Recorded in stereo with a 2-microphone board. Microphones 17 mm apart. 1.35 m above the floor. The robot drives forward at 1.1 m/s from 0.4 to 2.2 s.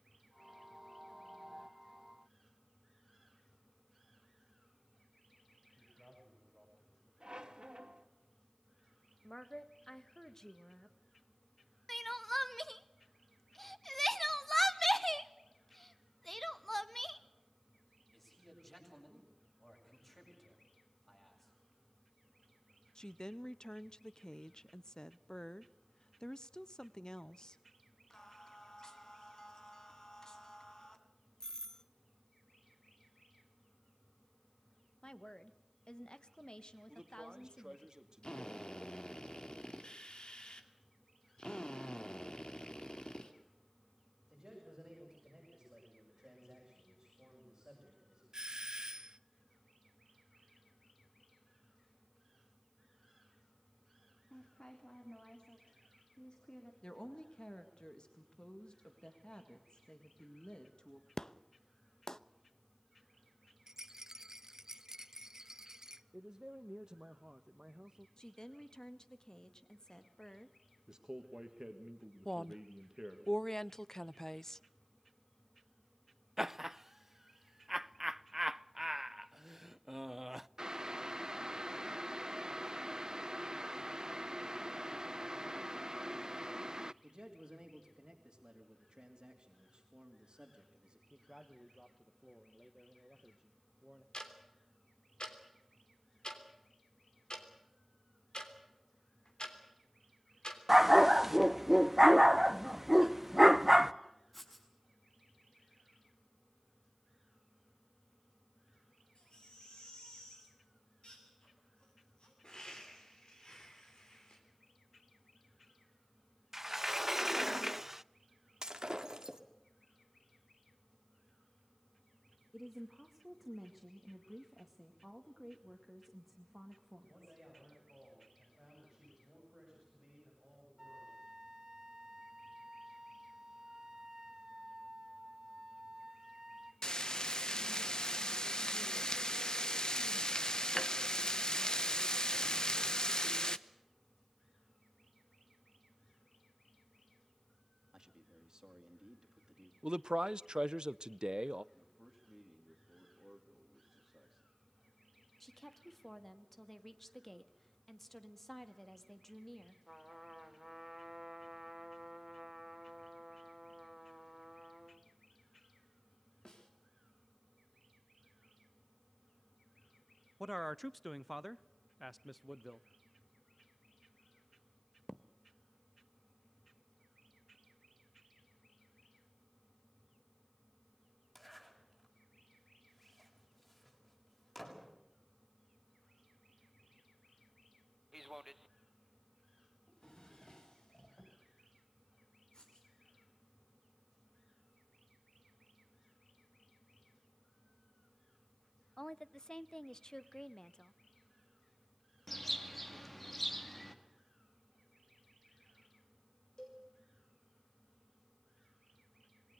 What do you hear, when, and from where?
5.8 s a man speaking: 5° left (ahead or behind), 8 m
7.2 s a squeak: 75° right (ahead or behind), 2.5 m
9.2 s a woman speaking: 40° left (ahead or behind), 1.4 m
11.9 s crying: 10° left (ahead or behind), 0.9 m
18.1 s a man speaking: 15° left (ahead or behind), 8 m
22.9 s a woman speaking: 55° left (ahead or behind), 0.6 m
28.1 s singing: 40° left (ahead or behind), 2.5 m
31.4 s a doorbell: 35° left (ahead or behind), 0.9 m
35.0 s a woman speaking: 85° left, 1.5 m
36.9 s a man speaking: 50° right (ahead or behind), 2.0 m
38.2 s a drill: 80° left, 2.5 m
44.3 s a man speaking: 30° right (ahead or behind), 6.5 m
48.3 s a doorbell: 55° right (ahead or behind), 0.8 m
54.3 s a woman speaking: 85° left, 3 m
56.8 s a woman speaking: 75° left (ahead or behind), 2.0 m
61.2 s an explosion: 45° left (ahead or behind), 0.7 m
63.7 s a rattle: 35° right (ahead or behind), 0.8 m
66.1 s a man speaking: 55° right (ahead or behind), 1.0 m
68.2 s a woman speaking: 60° left (ahead or behind), 1.4 m
70.9 s a man speaking: 45° right (ahead or behind), 1.8 m
72.2 s a woman speaking: 25° left (ahead or behind), 0.5 m
76.4 s laughter: 20° right (ahead or behind), 0.6 m
80.6 s boiling: 45° right (ahead or behind), 0.6 m
87.0 s a man speaking: 60° right (ahead or behind), 3 m
91.1 s a man speaking: 5° left (ahead or behind), 1.5 m
94.1 s ticking: 75° left (ahead or behind), 3 m
100.7 s a dog barking: 10° right (ahead or behind), 0.7 m
104.3 s writing: 10° left (ahead or behind), 6 m
109.2 s a baby crying: 85° left, 8 m
112.4 s laughter: 70° left (ahead or behind), 4 m
116.5 s a sliding door: 20° right (ahead or behind), 0.5 m
118.6 s breaking glass: 45° right (ahead or behind), 1.7 m
122.5 s a woman speaking: 5° right (ahead or behind), 2 m
127.1 s a man speaking: centre (ahead or behind), 8 m
130.8 s a flute: 35° right (ahead or behind), 2.5 m
136.8 s frying: 50° left (ahead or behind), 0.9 m
147.9 s a man speaking: 55° right (ahead or behind), 2 m
149.8 s a man speaking: 70° right (ahead or behind), 0.6 m
151.7 s a man speaking: 5° left (ahead or behind), 3 m
155.4 s a woman speaking: 20° left (ahead or behind), 1.8 m
159.9 s a trumpet: 20° right (ahead or behind), 3 m
166.4 s a snare drum: 65° left (ahead or behind), 3.5 m
170.4 s a man speaking: 5° left (ahead or behind), 0.5 m
175.1 s a thud: 20° left (ahead or behind), 0.6 m
181.3 s a zipper: 10° left (ahead or behind), 6.5 m
188.1 s a man speaking: 25° right (ahead or behind), 0.9 m
189.9 s a drawer: 65° left (ahead or behind), 4.5 m
192.5 s writing: 75° left (ahead or behind), 5 m
199.0 s a woman speaking: 55° left (ahead or behind), 0.6 m
202.3 s a bird: 15° left (ahead or behind), 2.5 m
206.6 s a cowbell: 50° left (ahead or behind), 7.5 m